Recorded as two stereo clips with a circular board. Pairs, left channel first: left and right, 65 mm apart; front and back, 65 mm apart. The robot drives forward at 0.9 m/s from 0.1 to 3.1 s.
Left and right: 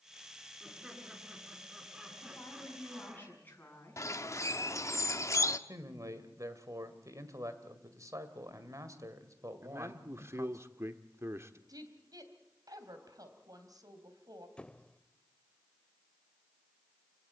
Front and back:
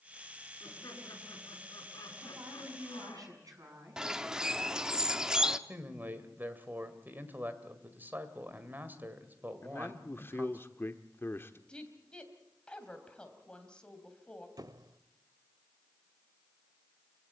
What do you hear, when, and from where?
0.6 s laughter: 10° right, 8.5 m; by 3.2 s 15° right, 6.5 m
2.2 s a woman speaking: 145° left, 6 m; by 4.0 s 150° left, 6.5 m
4.0 s a bird: 105° left, 0.8 m
5.7 s a man speaking: 120° right, 2 m
9.6 s a man speaking: 50° right, 1.2 m
11.7 s a woman speaking: 75° right, 3 m
14.6 s a squeak: 165° left, 0.7 m